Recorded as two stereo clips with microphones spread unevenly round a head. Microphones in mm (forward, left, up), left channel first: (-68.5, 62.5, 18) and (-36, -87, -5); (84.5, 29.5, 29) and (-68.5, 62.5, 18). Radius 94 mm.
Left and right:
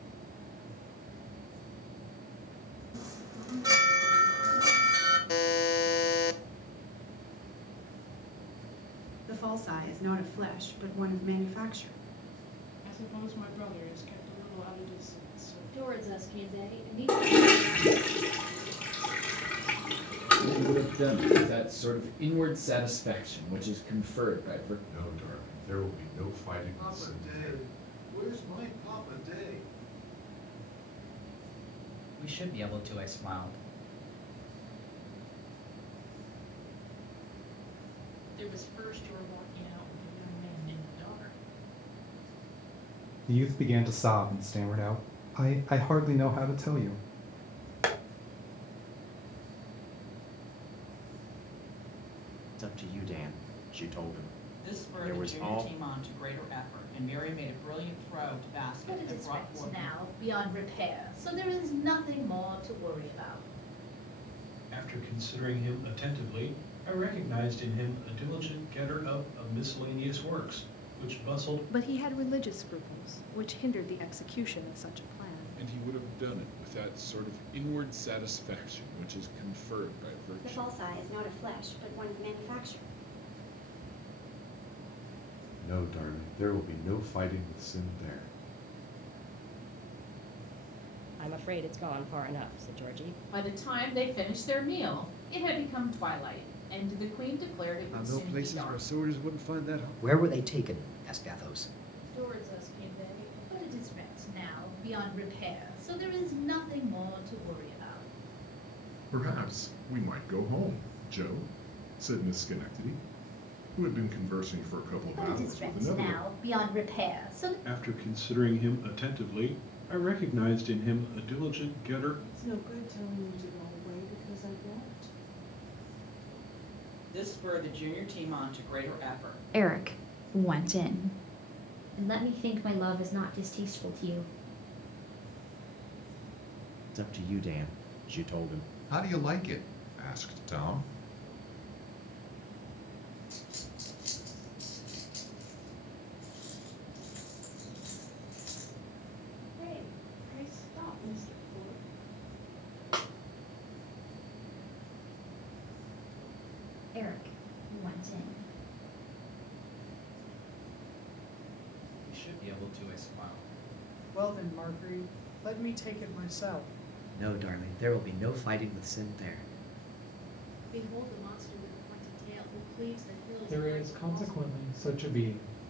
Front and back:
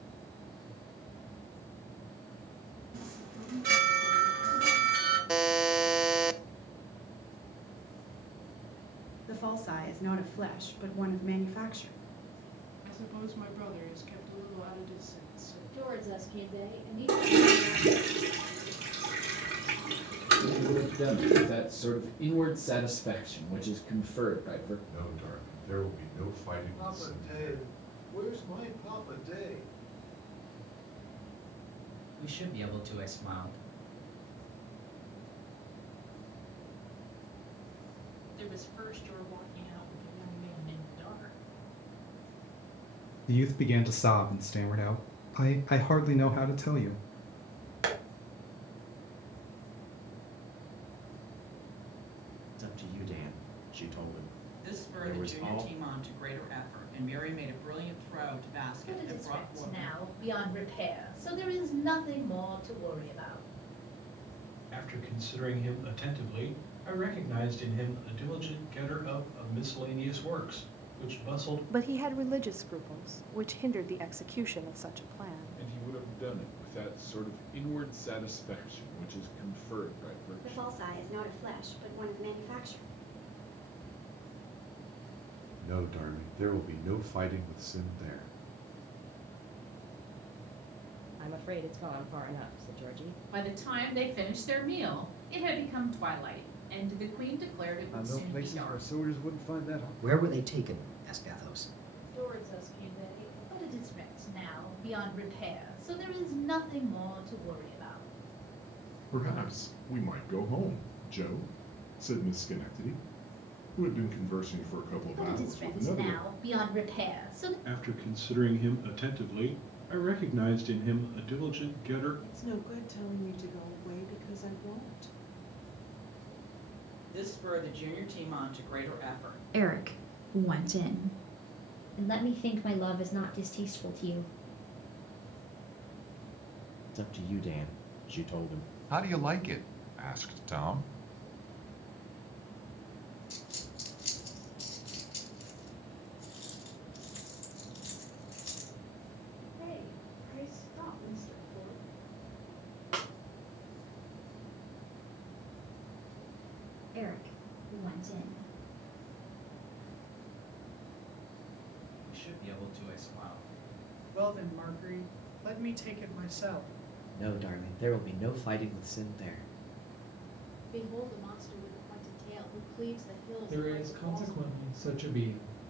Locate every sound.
2.9 s a chime: 150° right, 1.4 m
5.3 s a buzzer: 85° left, 0.5 m
9.3 s a woman speaking: 55° right, 1.5 m
12.8 s a woman speaking: 145° left, 1.9 m
15.7 s a woman speaking: 135° right, 4 m
17.1 s a toilet flushing: 175° left, 1.9 m
20.4 s a man speaking: 90° right, 1.2 m
24.9 s a man speaking: 125° right, 4.5 m
26.8 s a man speaking: 95° right, 4 m
32.2 s a man speaking: 160° right, 2.5 m
38.4 s a woman speaking: 85° right, 4.5 m
43.3 s a man speaking: 10° left, 0.5 m
47.8 s tapping: 155° right, 1.6 m
52.6 s a man speaking: 160° right, 1.7 m
54.6 s a woman speaking: 155° left, 2.5 m
58.9 s a woman speaking: 90° right, 4 m
64.7 s a man speaking: 105° right, 4.5 m
71.7 s a woman speaking: 90° left, 0.6 m
75.6 s a man speaking: 95° right, 0.8 m
80.4 s a woman speaking: 135° right, 3 m
85.6 s a man speaking: 135° left, 0.9 m
91.2 s a woman speaking: 125° right, 0.6 m
93.3 s a woman speaking: 165° left, 1.9 m
97.9 s a man speaking: 90° right, 0.7 m
100.0 s a man speaking: 165° right, 1.0 m
102.1 s a woman speaking: 85° right, 3 m
103.5 s a woman speaking: 105° right, 2 m
109.1 s a man speaking: 65° right, 1.2 m
115.2 s a woman speaking: 155° right, 2.5 m
117.7 s a man speaking: 150° right, 1.8 m
122.2 s a woman speaking: 35° left, 0.9 m
127.1 s a woman speaking: 130° right, 3 m
129.5 s a woman speaking: 165° right, 1.0 m
132.0 s a woman speaking: 55° right, 0.7 m
136.9 s a man speaking: 50° right, 0.5 m
138.9 s a man speaking: 90° left, 0.9 m
143.3 s a dropped coin: 30° left, 1.4 m
149.6 s a woman speaking: 135° right, 3 m
152.9 s a snare drum: 140° right, 1.4 m
156.9 s a woman speaking: 135° right, 2.5 m
162.0 s a man speaking: 110° right, 3 m
164.1 s a man speaking: 170° left, 1.4 m
167.2 s a man speaking: 75° right, 1.1 m
170.7 s a woman speaking: 95° right, 3 m
173.5 s a man speaking: 175° right, 1.7 m